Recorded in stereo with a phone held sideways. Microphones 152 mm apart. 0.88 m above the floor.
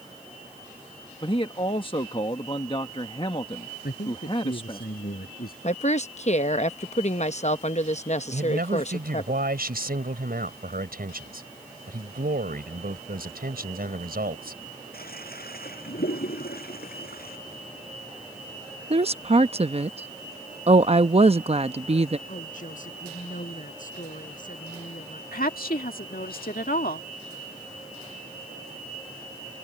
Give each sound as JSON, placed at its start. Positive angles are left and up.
{"t": 1.2, "sound": "a man speaking", "side_deg": 35}
{"t": 3.8, "sound": "a man speaking", "side_deg": 80}
{"t": 5.6, "sound": "a woman speaking", "side_deg": 50}
{"t": 8.3, "sound": "a man speaking", "side_deg": -80}
{"t": 14.9, "sound": "a toilet flushing", "side_deg": 90}
{"t": 18.9, "sound": "a woman speaking", "side_deg": -40}
{"t": 22.3, "sound": "a woman speaking", "side_deg": 60}
{"t": 25.3, "sound": "a woman speaking", "side_deg": 75}